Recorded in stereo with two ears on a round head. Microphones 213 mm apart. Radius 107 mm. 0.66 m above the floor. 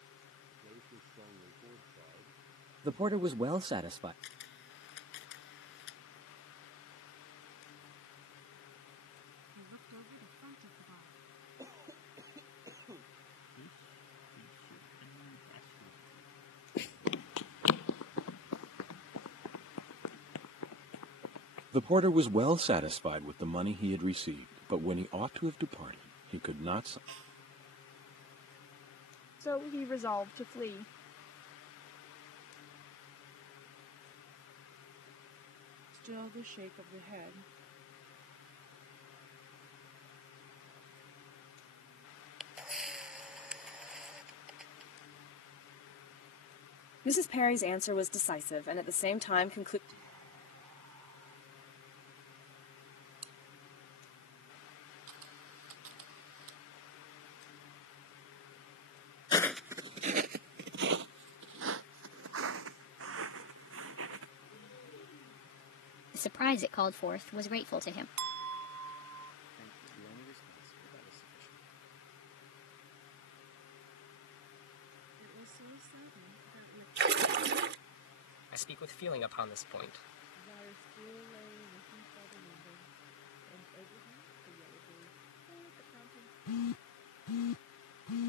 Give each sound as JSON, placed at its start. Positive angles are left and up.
{"t": 0.5, "sound": "a man speaking", "side_deg": -30}
{"t": 2.8, "sound": "a man speaking", "side_deg": -20}
{"t": 4.2, "sound": "a camera shutter", "side_deg": 50}
{"t": 9.6, "sound": "a woman speaking", "side_deg": -80}
{"t": 11.6, "sound": "a cough", "side_deg": -15}
{"t": 13.6, "sound": "a man speaking", "side_deg": 65}
{"t": 16.8, "sound": "running footsteps", "side_deg": 45}
{"t": 21.7, "sound": "a man speaking", "side_deg": -25}
{"t": 27.1, "sound": "a snare drum", "side_deg": -55}
{"t": 29.4, "sound": "a woman speaking", "side_deg": 10}
{"t": 35.9, "sound": "a woman speaking", "side_deg": -35}
{"t": 42.4, "sound": "a camera shutter", "side_deg": -5}
{"t": 47.0, "sound": "a woman speaking", "side_deg": 30}
{"t": 49.9, "sound": "whispering", "side_deg": -80}
{"t": 53.2, "sound": "chewing", "side_deg": -25}
{"t": 55.1, "sound": "a camera shutter", "side_deg": -65}
{"t": 59.3, "sound": "footsteps", "side_deg": 20}
{"t": 64.4, "sound": "breathing", "side_deg": 50}
{"t": 66.1, "sound": "a woman speaking", "side_deg": 40}
{"t": 68.2, "sound": "a clink", "side_deg": -70}
{"t": 69.6, "sound": "a man speaking", "side_deg": 50}
{"t": 75.2, "sound": "a woman speaking", "side_deg": -55}
{"t": 77.0, "sound": "a splash", "side_deg": -45}
{"t": 78.5, "sound": "a man speaking", "side_deg": 65}
{"t": 80.3, "sound": "a woman speaking", "side_deg": 10}
{"t": 86.5, "sound": "a phone buzzing", "side_deg": 70}